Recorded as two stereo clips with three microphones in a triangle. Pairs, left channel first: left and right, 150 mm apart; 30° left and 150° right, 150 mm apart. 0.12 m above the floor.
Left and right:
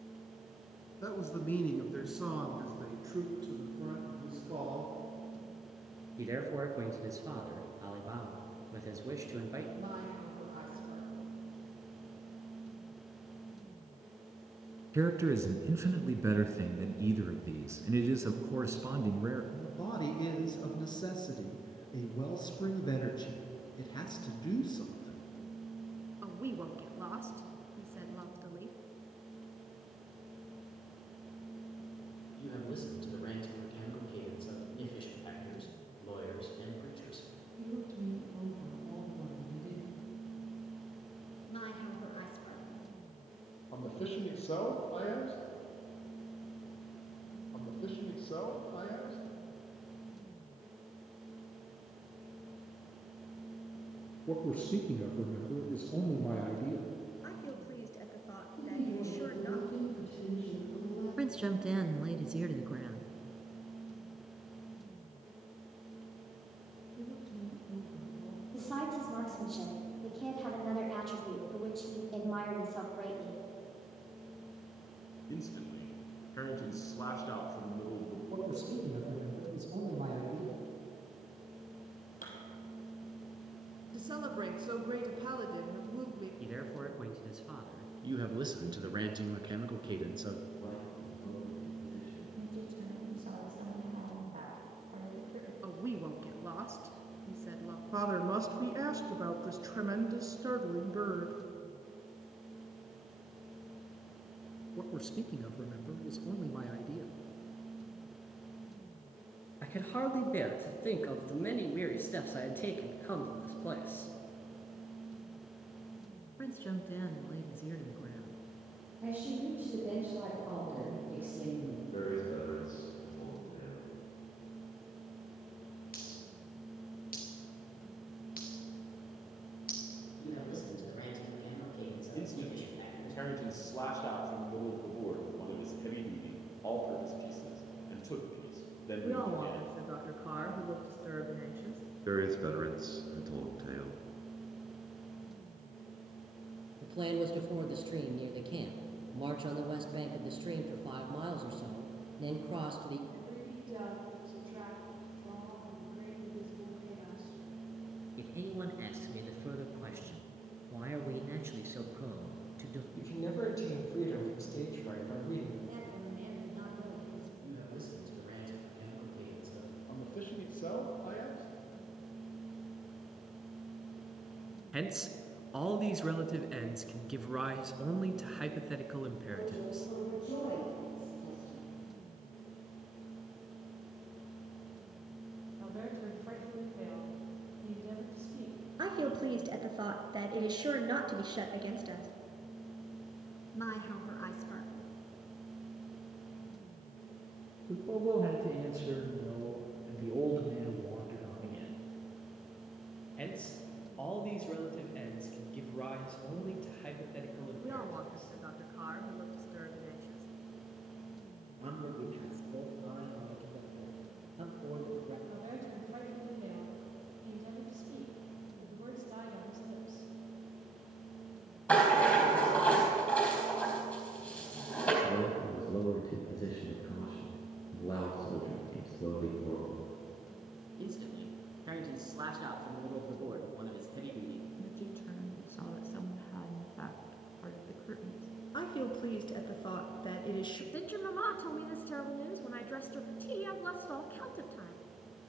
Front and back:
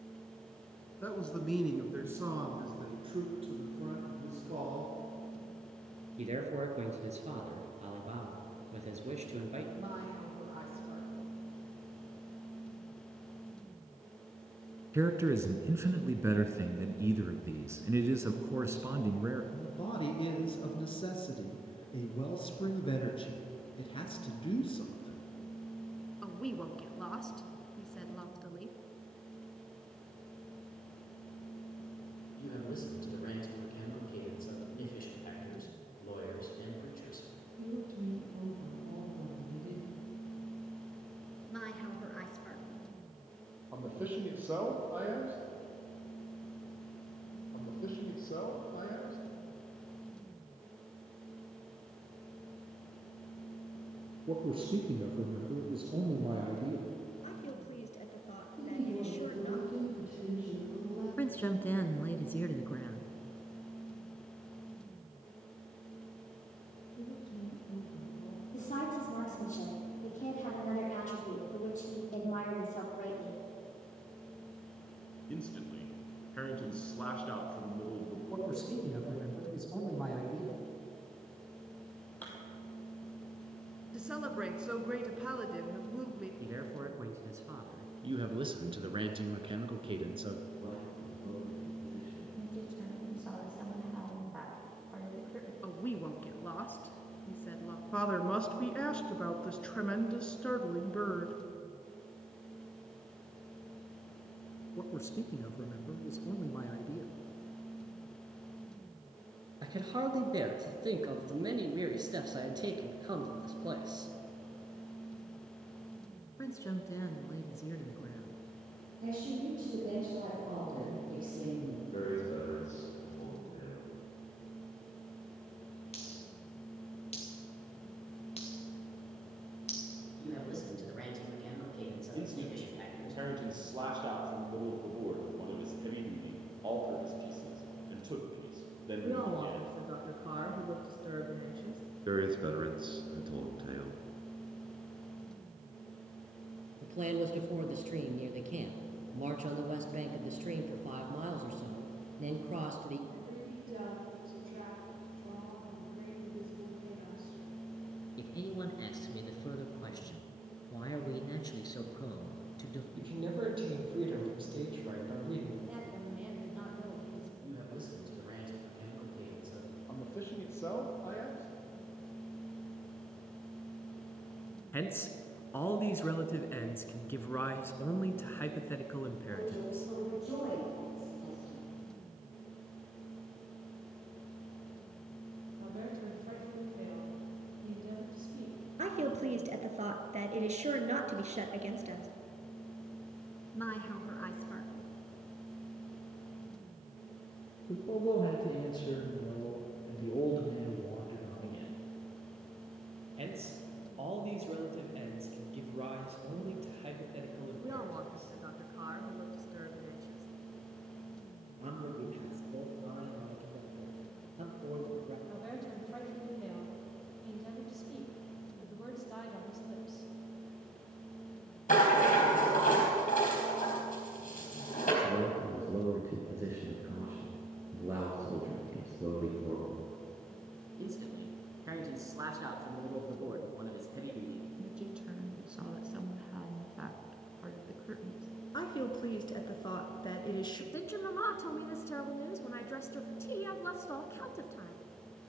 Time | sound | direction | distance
1.0 | a man speaking | 85° left | 1.6 m
6.2 | a man speaking | 150° right | 2 m
9.8 | a woman speaking | 100° right | 5.5 m
14.9 | a man speaking | 120° right | 1.1 m
19.5 | a man speaking | 50° left | 2 m
26.2 | a woman speaking | 50° right | 1.3 m
32.4 | a man speaking | 40° left | 4 m
37.6 | a woman speaking | 155° right | 4.5 m
41.5 | a woman speaking | 115° left | 1.7 m
43.7 | a man speaking | 135° left | 3.5 m
47.5 | a man speaking | 40° left | 3.5 m
54.3 | a man speaking | 170° left | 1.8 m
57.2 | a woman speaking | 30° left | 1.6 m
58.6 | a woman speaking | 135° left | 4.5 m
61.2 | a woman speaking | 15° right | 1.1 m
67.0 | a woman speaking | 5° right | 1.5 m
68.5 | a woman speaking | straight ahead | 3.5 m
75.3 | a man speaking | 100° left | 1.8 m
78.3 | a man speaking | 60° right | 6.5 m
82.2 | dishes clattering | 110° left | 3 m
83.9 | a woman speaking | 70° right | 1.4 m
86.4 | a man speaking | 165° right | 1.7 m
88.0 | a man speaking | 130° right | 1.4 m
90.5 | a man speaking | 155° left | 7.5 m
92.4 | a woman speaking | 65° right | 6.5 m
95.6 | a woman speaking | 35° right | 1.2 m
97.9 | a woman speaking | 50° right | 1.4 m
104.8 | a man speaking | 10° left | 1.0 m
109.6 | a man speaking | 160° left | 1.7 m
116.4 | a woman speaking | 45° left | 1.5 m
119.0 | a woman speaking | 165° right | 6 m
121.9 | a man speaking | 65° left | 6 m
125.9 | a dropped coin | 75° left | 3 m
130.2 | a man speaking | 115° left | 6.5 m
132.1 | a man speaking | 155° left | 3.5 m
139.0 | a woman speaking | 155° right | 1.2 m
142.1 | a man speaking | 130° right | 1.5 m
146.8 | a man speaking | 140° right | 2.0 m
153.1 | a woman speaking | 145° right | 6 m
158.2 | a man speaking | 25° right | 1.8 m
162.9 | a man speaking | 155° left | 4 m
165.7 | a woman speaking | 70° right | 4 m
167.4 | a man speaking | 95° right | 5.5 m
169.9 | a man speaking | 100° left | 2.5 m
174.7 | a man speaking | 10° right | 1.0 m
179.3 | a woman speaking | 125° left | 7.5 m
185.6 | a woman speaking | 165° right | 4 m
188.8 | a woman speaking | 145° right | 1.6 m
193.5 | a woman speaking | 80° left | 1.1 m
197.7 | a man speaking | 25° right | 2.0 m
203.2 | a man speaking | 170° left | 2.5 m
207.6 | a woman speaking | 135° right | 1.2 m
211.6 | a man speaking | 125° right | 2.5 m
215.3 | a woman speaking | 60° right | 5 m
221.7 | a rattle | 10° left | 4 m
225.0 | a man speaking | 145° left | 2 m
230.8 | a man speaking | 110° right | 1.6 m
234.6 | a woman speaking | 140° left | 1.3 m
238.5 | a woman speaking | 65° left | 1.3 m
240.7 | a woman speaking | 45° left | 1.0 m